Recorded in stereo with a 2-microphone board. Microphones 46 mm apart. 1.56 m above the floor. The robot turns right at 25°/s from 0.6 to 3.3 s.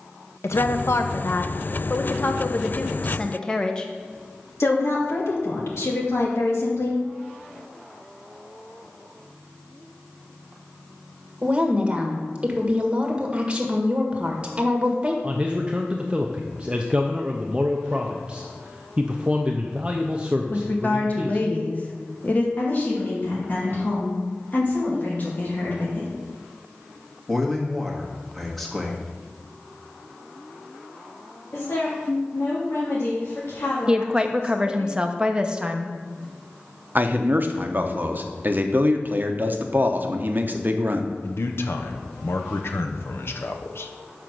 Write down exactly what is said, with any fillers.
It's rather far for that, but we could talk over the Duke to send a carriage. So without further thought, she replied very simply, "Well, madame, it will be a laudable action on your part, and I will thank..." On his return to the Philippines as governor of the Moro province, he performed an invaluable service. With regard to ladies, it is as she believed that man at home, and so afraid to get hurt with it. "Boiling water," I exclaimed. "Is there no remedy for cataract?" He had quite recovered himself by this time. I had nursed my buffaloes, as a billiard player does the balls when he makes a big run. In due time, Mark returned from his travels.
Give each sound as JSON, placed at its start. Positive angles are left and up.
{"t": 0.4, "sound": "a woman speaking", "azimuth_deg": 95, "distance_m": 0.9}
{"t": 4.6, "sound": "a woman speaking", "side_deg": 75, "distance_m": 1.9}
{"t": 11.4, "sound": "a woman speaking", "side_deg": -25, "distance_m": 1.5}
{"t": 15.2, "sound": "a man speaking", "side_deg": -25, "distance_m": 0.6}
{"t": 20.5, "sound": "a woman speaking", "side_deg": 40, "distance_m": 1.6}
{"t": 22.6, "sound": "a woman speaking", "side_deg": 40, "distance_m": 3.0}
{"t": 27.3, "sound": "a man speaking", "side_deg": 5, "distance_m": 1.6}
{"t": 31.5, "sound": "a woman speaking", "side_deg": 75, "distance_m": 2.0}
{"t": 33.9, "sound": "a woman speaking", "side_deg": -15, "distance_m": 0.7}
{"t": 37.0, "sound": "a man speaking", "side_deg": -45, "distance_m": 0.8}
{"t": 41.2, "sound": "a man speaking", "side_deg": 65, "distance_m": 0.9}